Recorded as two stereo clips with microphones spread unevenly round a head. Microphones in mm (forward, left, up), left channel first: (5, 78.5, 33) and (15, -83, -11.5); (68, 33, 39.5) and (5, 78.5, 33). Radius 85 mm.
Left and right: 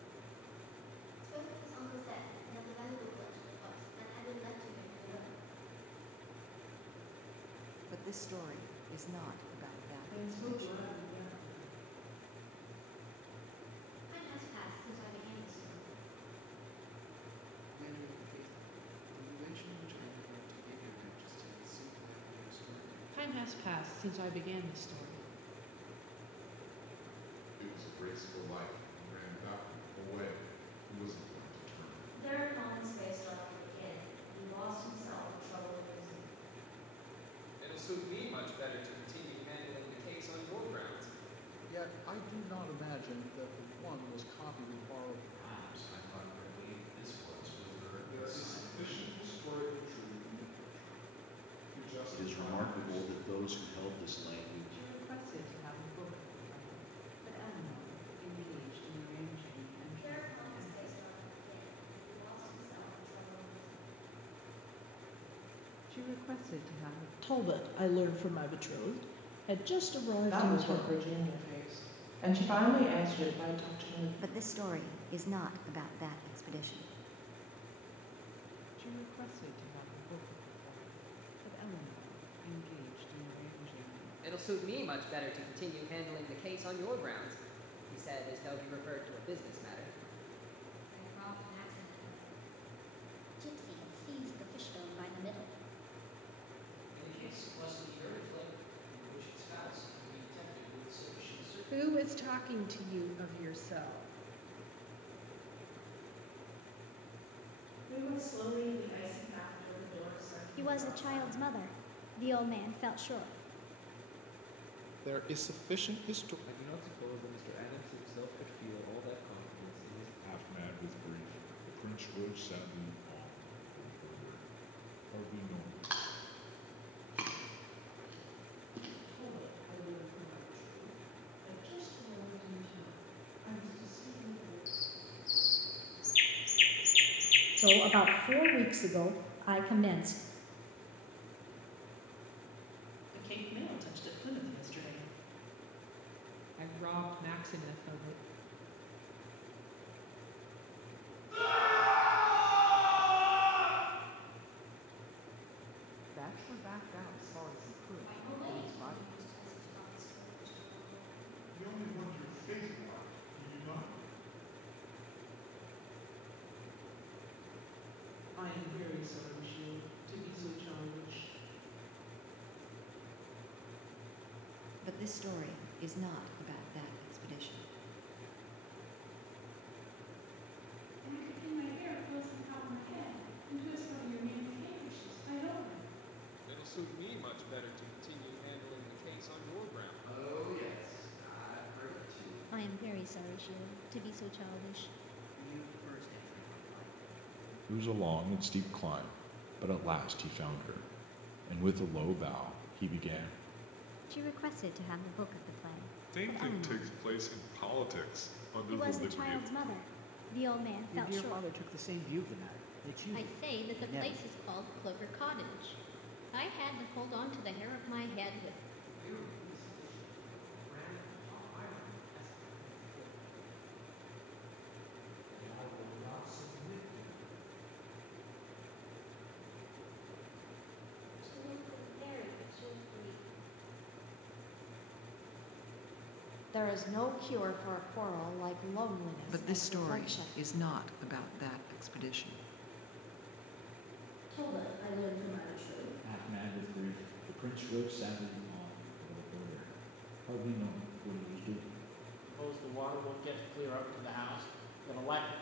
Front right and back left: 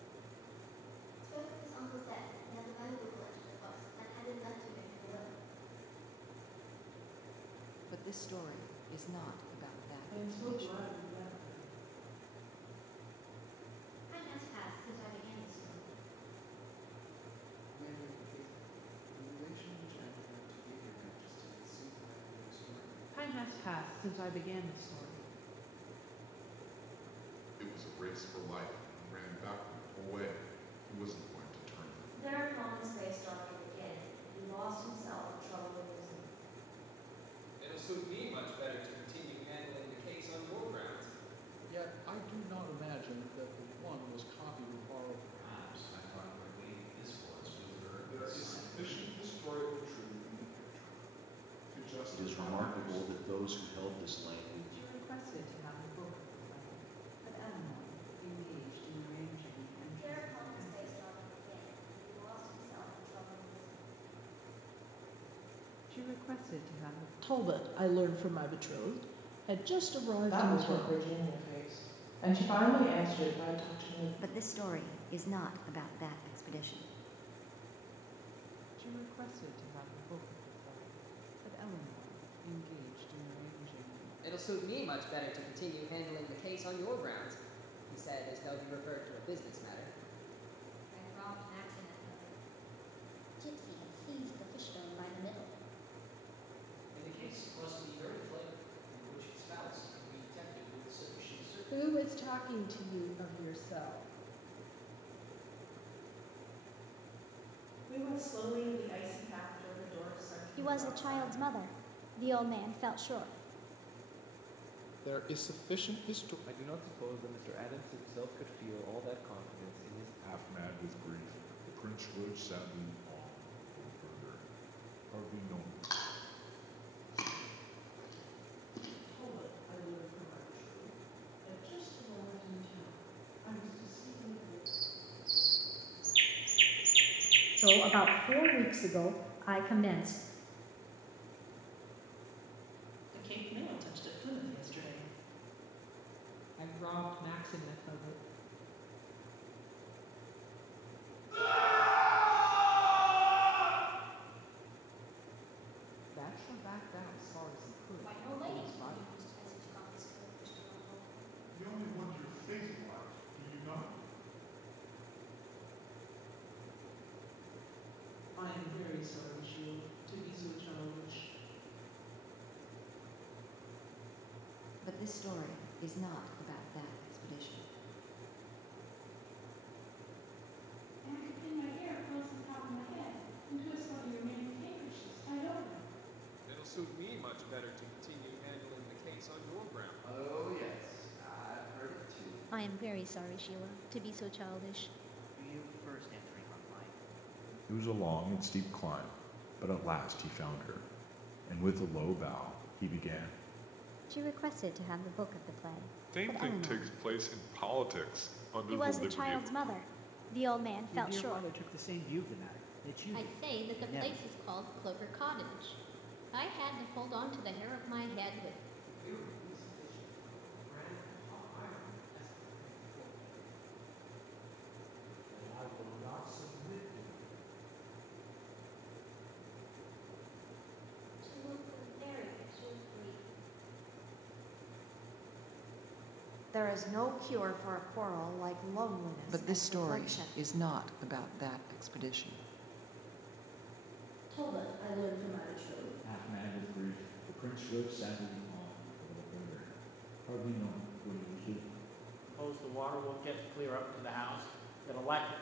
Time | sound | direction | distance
1.2 | a woman speaking | 10° left | 5.5 m
7.9 | a woman speaking | 30° right | 0.9 m
10.1 | a woman speaking | 135° left | 2.5 m
14.1 | a woman speaking | 25° left | 6.5 m
17.7 | a man speaking | 85° right | 1.6 m
23.1 | a woman speaking | 105° right | 1.0 m
27.6 | a man speaking | 50° left | 3.5 m
32.1 | a woman speaking | 100° left | 3 m
37.6 | a man speaking | 165° left | 3 m
41.7 | a man speaking | 165° left | 1.0 m
45.3 | a man speaking | 175° left | 4 m
48.1 | a man speaking | 50° left | 6 m
52.1 | a man speaking | 140° left | 1.6 m
54.7 | a woman speaking | 10° left | 3 m
59.9 | a woman speaking | 100° left | 6.5 m
65.9 | a woman speaking | 145° right | 0.7 m
67.2 | a woman speaking | 155° left | 0.7 m
70.3 | a woman speaking | straight ahead | 2.0 m
74.2 | a woman speaking | 70° right | 0.7 m
78.8 | a woman speaking | 150° left | 0.9 m
84.2 | a man speaking | 20° right | 0.9 m
90.9 | a woman speaking | 60° left | 5.5 m
93.4 | a woman speaking | 5° left | 2.0 m
96.9 | a man speaking | 105° left | 5 m
101.7 | a woman speaking | 70° right | 0.9 m
107.9 | a woman speaking | 60° left | 3 m
110.6 | a woman speaking | 145° left | 0.6 m
115.0 | a man speaking | 40° right | 0.5 m
116.5 | a man speaking | 105° left | 0.7 m
120.2 | a man speaking | 145° left | 1.1 m
125.8 | chewing | straight ahead | 1.2 m
129.1 | a woman speaking | 30° right | 4 m
134.7 | a bird | 130° left | 0.6 m
137.6 | a woman speaking | 115° right | 1.1 m
143.1 | a woman speaking | 145° left | 2.5 m
146.6 | a woman speaking | 55° right | 0.7 m
151.3 | a scream | 10° left | 6.5 m
156.2 | a woman speaking | 10° right | 0.9 m
158.0 | a woman speaking | 65° left | 5.5 m
161.5 | a man speaking | 145° left | 3 m
168.3 | a woman speaking | 5° right | 2.5 m
174.8 | a woman speaking | 70° right | 1.0 m
181.0 | a woman speaking | 55° right | 3 m
186.5 | a man speaking | 165° left | 0.9 m
190.0 | a woman speaking | 95° left | 6 m
192.5 | a woman speaking | 45° left | 0.6 m
195.4 | a man speaking | 75° left | 1.5 m
197.7 | a man speaking | 80° right | 0.6 m
204.1 | a woman speaking | 100° left | 0.5 m
206.1 | a man speaking | 75° left | 1.0 m
208.7 | a woman speaking | 50° left | 0.7 m
210.9 | a man speaking | 70° right | 0.5 m
213.1 | a woman speaking | 150° left | 0.7 m
218.7 | a woman speaking | straight ahead | 6 m
225.3 | a man speaking | 125° left | 3.5 m
231.2 | a woman speaking | 150° left | 3.5 m
236.5 | a woman speaking | 160° left | 0.8 m
239.3 | a woman speaking | 105° left | 0.6 m
244.3 | a woman speaking | 125° left | 2 m
246.0 | a man speaking | 60° right | 1.2 m
252.3 | a man speaking | 25° left | 1.4 m